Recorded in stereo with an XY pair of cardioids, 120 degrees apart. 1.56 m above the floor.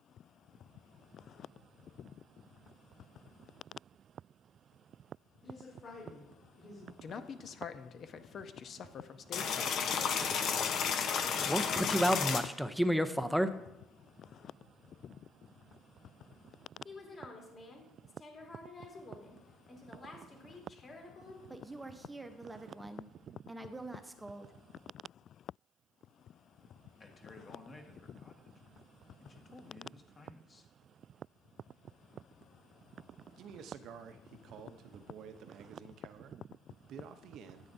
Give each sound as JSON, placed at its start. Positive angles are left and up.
{"t": 5.4, "sound": "a woman speaking", "azimuth_deg": 45, "distance_m": 3.5}
{"t": 7.0, "sound": "a man speaking", "azimuth_deg": 45, "distance_m": 0.7}
{"t": 9.3, "sound": "boiling", "azimuth_deg": 55, "distance_m": 0.9}
{"t": 11.4, "sound": "a man speaking", "azimuth_deg": -5, "distance_m": 0.6}
{"t": 16.9, "sound": "a woman speaking", "azimuth_deg": 30, "distance_m": 2.5}
{"t": 21.5, "sound": "a woman speaking", "azimuth_deg": -15, "distance_m": 0.8}
{"t": 27.0, "sound": "a man speaking", "azimuth_deg": 30, "distance_m": 1.6}
{"t": 33.4, "sound": "a man speaking", "azimuth_deg": -65, "distance_m": 0.7}